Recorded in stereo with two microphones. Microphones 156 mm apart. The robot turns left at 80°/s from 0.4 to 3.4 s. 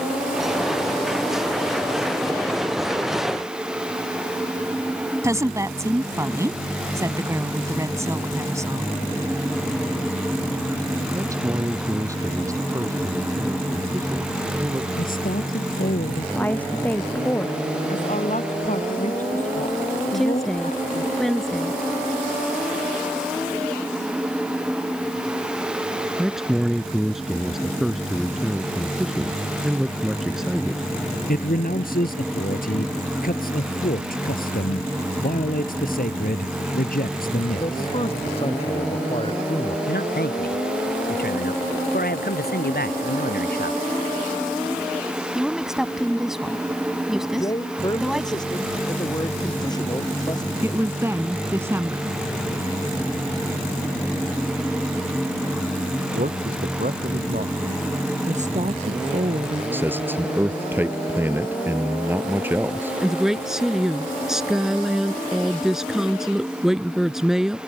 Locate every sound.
5.2 s a woman speaking: 20° right (ahead or behind)
11.1 s a man speaking: 20° right (ahead or behind)
15.0 s a woman speaking: 65° left (ahead or behind)
16.3 s a woman speaking: 10° left (ahead or behind)
17.9 s a woman speaking: 55° left (ahead or behind)
20.1 s a woman speaking: centre (ahead or behind)
26.2 s a man speaking: 5° right (ahead or behind)
31.3 s a man speaking: 70° left (ahead or behind)
37.6 s a man speaking: 40° left (ahead or behind)
39.9 s a man speaking: 85° left
45.4 s a woman speaking: 5° right (ahead or behind)
47.4 s a man speaking: 25° left (ahead or behind)
50.6 s a woman speaking: 15° right (ahead or behind)
56.1 s a man speaking: 65° right (ahead or behind)
58.3 s a woman speaking: 50° right (ahead or behind)
59.7 s a man speaking: 15° right (ahead or behind)
63.0 s a woman speaking: 5° right (ahead or behind)